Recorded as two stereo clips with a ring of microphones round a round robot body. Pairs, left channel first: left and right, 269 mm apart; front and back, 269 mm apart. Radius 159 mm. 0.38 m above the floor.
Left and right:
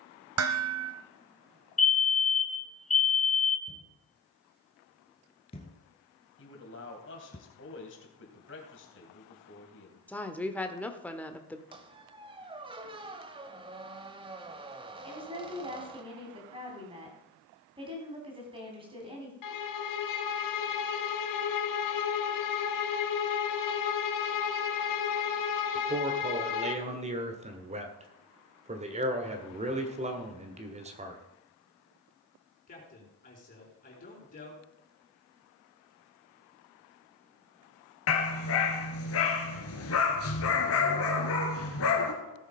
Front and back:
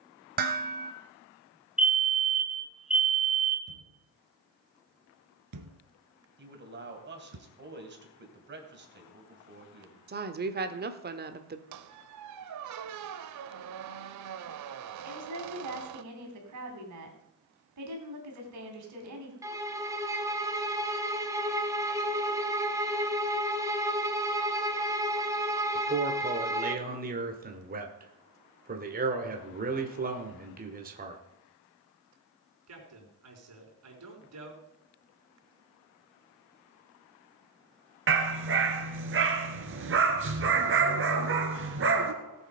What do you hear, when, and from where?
0.4 s dishes clattering: 125° right, 1.5 m
1.8 s a fire alarm: 95° left, 1.9 m
3.7 s a thud: 160° left, 1.5 m
6.4 s a man speaking: 135° left, 3 m
10.1 s a woman speaking: 170° left, 1.1 m
11.7 s a squeak: 160° right, 0.7 m
15.0 s a woman speaking: 160° right, 3 m
19.4 s a violin: 100° left, 1.2 m
25.8 s a man speaking: 140° right, 1.5 m
32.7 s a man speaking: 155° left, 4 m
38.1 s a dog barking: 135° left, 1.6 m